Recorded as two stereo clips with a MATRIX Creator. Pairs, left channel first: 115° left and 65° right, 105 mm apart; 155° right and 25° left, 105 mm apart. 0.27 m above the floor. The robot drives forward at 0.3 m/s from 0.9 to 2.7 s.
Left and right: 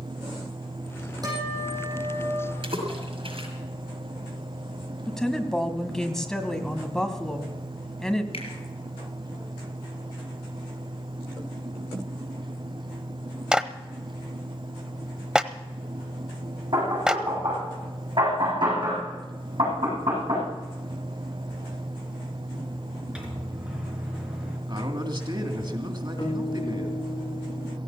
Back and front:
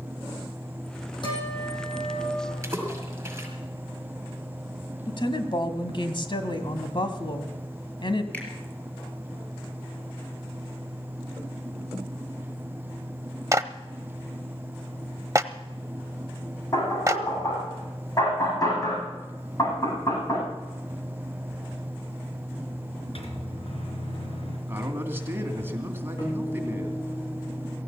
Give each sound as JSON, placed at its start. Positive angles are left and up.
{"t": 1.2, "sound": "a guitar", "azimuth_deg": -115, "distance_m": 8.5}
{"t": 2.6, "sound": "a splash", "azimuth_deg": -45, "distance_m": 6.0}
{"t": 5.1, "sound": "a woman speaking", "azimuth_deg": -160, "distance_m": 1.8}
{"t": 8.3, "sound": "a finger snap", "azimuth_deg": 130, "distance_m": 4.5}
{"t": 13.5, "sound": "a clap", "azimuth_deg": 10, "distance_m": 0.8}
{"t": 16.7, "sound": "knocking", "azimuth_deg": -105, "distance_m": 10.0}
{"t": 23.1, "sound": "a microwave", "azimuth_deg": -150, "distance_m": 3.5}
{"t": 24.7, "sound": "a man speaking", "azimuth_deg": -40, "distance_m": 2.5}
{"t": 26.2, "sound": "a guitar", "azimuth_deg": 160, "distance_m": 6.5}